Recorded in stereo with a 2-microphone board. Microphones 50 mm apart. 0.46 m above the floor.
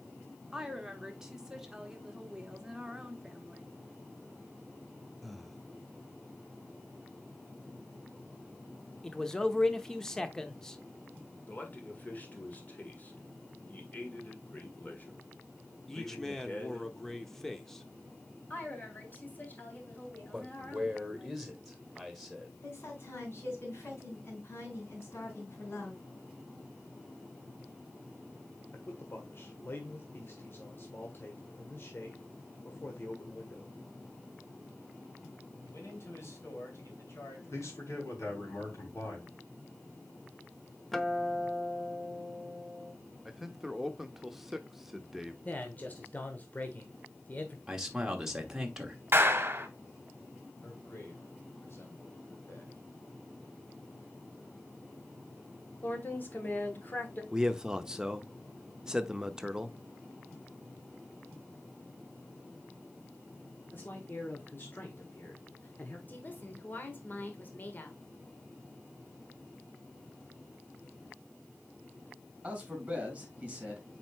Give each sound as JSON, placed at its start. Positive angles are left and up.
{"t": 0.5, "sound": "a woman speaking", "side_deg": -10, "distance_m": 1.4}
{"t": 5.2, "sound": "breathing", "side_deg": 0, "distance_m": 0.6}
{"t": 9.0, "sound": "a man speaking", "side_deg": 10, "distance_m": 0.8}
{"t": 11.5, "sound": "a man speaking", "side_deg": 35, "distance_m": 1.8}
{"t": 15.9, "sound": "a man speaking", "side_deg": 10, "distance_m": 0.8}
{"t": 18.5, "sound": "a woman speaking", "side_deg": 35, "distance_m": 3.0}
{"t": 20.3, "sound": "a man speaking", "side_deg": 0, "distance_m": 2.0}
{"t": 22.6, "sound": "a woman speaking", "side_deg": 50, "distance_m": 3.5}
{"t": 28.7, "sound": "a man speaking", "side_deg": 50, "distance_m": 1.2}
{"t": 35.6, "sound": "a man speaking", "side_deg": 60, "distance_m": 3.5}
{"t": 37.5, "sound": "a man speaking", "side_deg": 65, "distance_m": 3.0}
{"t": 40.9, "sound": "a guitar", "side_deg": 5, "distance_m": 0.8}
{"t": 43.2, "sound": "a man speaking", "side_deg": -5, "distance_m": 0.8}
{"t": 45.5, "sound": "a man speaking", "side_deg": 35, "distance_m": 1.1}
{"t": 47.7, "sound": "a man speaking", "side_deg": -10, "distance_m": 1.2}
{"t": 49.1, "sound": "a clap", "side_deg": -45, "distance_m": 1.0}
{"t": 50.6, "sound": "a man speaking", "side_deg": 55, "distance_m": 3.0}
{"t": 55.8, "sound": "a woman speaking", "side_deg": 40, "distance_m": 1.5}
{"t": 57.3, "sound": "a man speaking", "side_deg": -10, "distance_m": 0.7}
{"t": 63.7, "sound": "a man speaking", "side_deg": 40, "distance_m": 1.5}
{"t": 66.1, "sound": "a woman speaking", "side_deg": 40, "distance_m": 1.5}
{"t": 72.4, "sound": "a man speaking", "side_deg": -15, "distance_m": 4.0}